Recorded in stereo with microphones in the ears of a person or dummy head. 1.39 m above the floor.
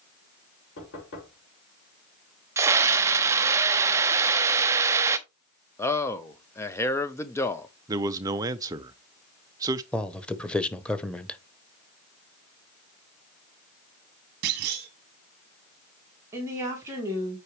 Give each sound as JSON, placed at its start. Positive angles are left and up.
{"t": 0.8, "sound": "knocking", "side_deg": 70, "distance_m": 4.0}
{"t": 2.6, "sound": "a scream", "side_deg": -15, "distance_m": 0.7}
{"t": 5.8, "sound": "a man speaking", "side_deg": 15, "distance_m": 0.6}
{"t": 7.9, "sound": "a man speaking", "side_deg": -20, "distance_m": 0.5}
{"t": 9.9, "sound": "a man speaking", "side_deg": 5, "distance_m": 0.8}
{"t": 14.4, "sound": "a clunk", "side_deg": -55, "distance_m": 1.1}
{"t": 16.3, "sound": "a woman speaking", "side_deg": -15, "distance_m": 2.0}